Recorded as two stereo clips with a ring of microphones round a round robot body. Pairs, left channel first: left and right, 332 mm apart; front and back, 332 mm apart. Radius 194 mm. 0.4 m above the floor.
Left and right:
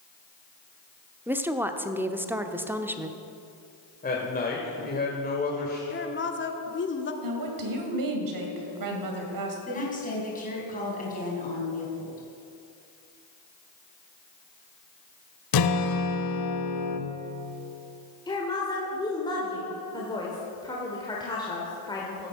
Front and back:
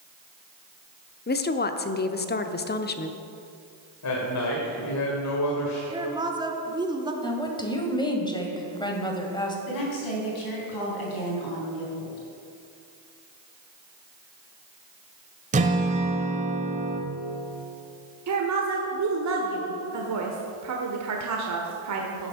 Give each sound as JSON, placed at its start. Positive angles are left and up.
{"t": 1.3, "sound": "a woman speaking", "azimuth_deg": -10, "distance_m": 0.8}
{"t": 4.0, "sound": "a man speaking", "azimuth_deg": 30, "distance_m": 1.8}
{"t": 5.9, "sound": "a woman speaking", "azimuth_deg": 110, "distance_m": 1.1}
{"t": 7.2, "sound": "a woman speaking", "azimuth_deg": -75, "distance_m": 2.5}
{"t": 9.7, "sound": "a woman speaking", "azimuth_deg": 25, "distance_m": 4.0}
{"t": 15.5, "sound": "a guitar", "azimuth_deg": 110, "distance_m": 0.9}
{"t": 18.3, "sound": "a woman speaking", "azimuth_deg": 165, "distance_m": 1.4}